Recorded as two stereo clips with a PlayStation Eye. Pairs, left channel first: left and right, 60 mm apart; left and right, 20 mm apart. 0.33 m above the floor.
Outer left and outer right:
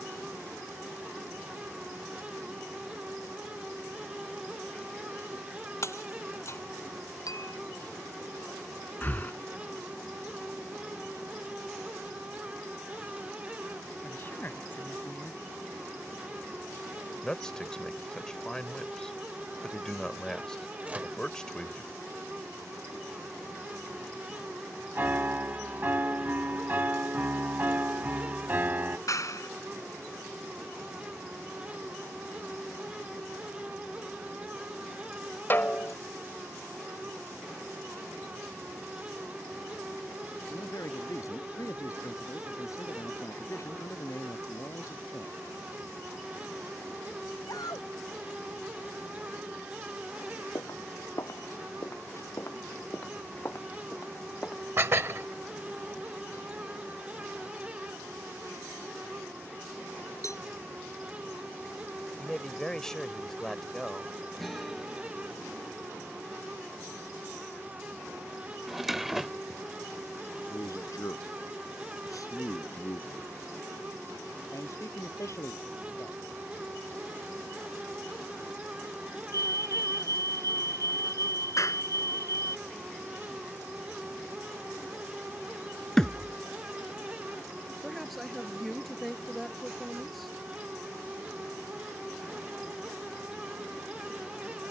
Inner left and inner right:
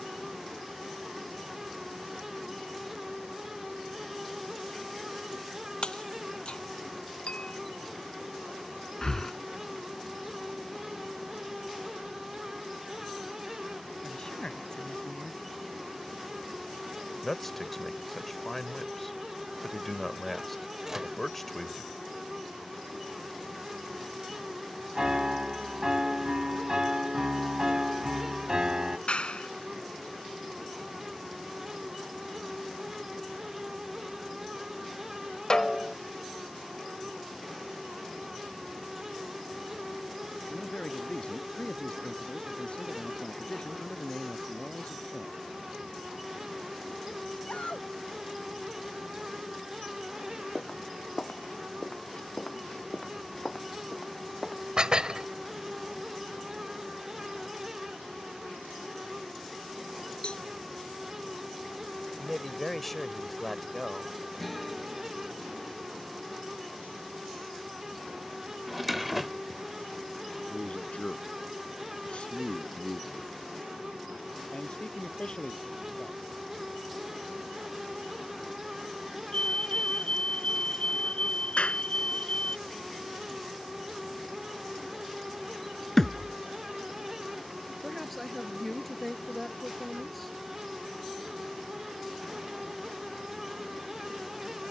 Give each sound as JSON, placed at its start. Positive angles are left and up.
{"t": 5.8, "sound": "breaking glass", "side_deg": 50}
{"t": 7.3, "sound": "a bell", "side_deg": 75}
{"t": 9.0, "sound": "breathing", "side_deg": 35}
{"t": 14.0, "sound": "a man speaking", "side_deg": 35}
{"t": 17.2, "sound": "a man speaking", "side_deg": 15}
{"t": 20.9, "sound": "a microwave", "side_deg": -20}
{"t": 24.9, "sound": "a piano", "side_deg": -30}
{"t": 29.1, "sound": "a clap", "side_deg": 65}
{"t": 35.5, "sound": "a snare drum", "side_deg": 40}
{"t": 40.5, "sound": "a man speaking", "side_deg": 60}
{"t": 47.5, "sound": "a shout", "side_deg": 85}
{"t": 50.5, "sound": "footsteps", "side_deg": 80}
{"t": 54.8, "sound": "dishes clattering", "side_deg": -40}
{"t": 60.2, "sound": "a cowbell", "side_deg": 60}
{"t": 62.2, "sound": "a man speaking", "side_deg": 10}
{"t": 64.4, "sound": "a guitar", "side_deg": 0}
{"t": 68.7, "sound": "a drawer", "side_deg": 0}
{"t": 70.5, "sound": "a man speaking", "side_deg": 70}
{"t": 74.5, "sound": "a man speaking", "side_deg": 60}
{"t": 79.3, "sound": "a fire alarm", "side_deg": 60}
{"t": 81.6, "sound": "a clap", "side_deg": 60}
{"t": 86.0, "sound": "a thud", "side_deg": 5}
{"t": 87.8, "sound": "a woman speaking", "side_deg": 0}